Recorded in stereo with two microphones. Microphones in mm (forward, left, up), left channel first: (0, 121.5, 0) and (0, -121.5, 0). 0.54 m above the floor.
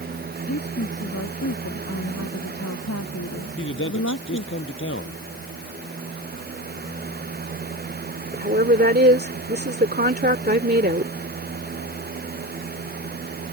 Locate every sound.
0.5 s a woman speaking: 85° left
3.6 s a man speaking: 55° left (ahead or behind)
8.3 s a woman speaking: 40° right (ahead or behind)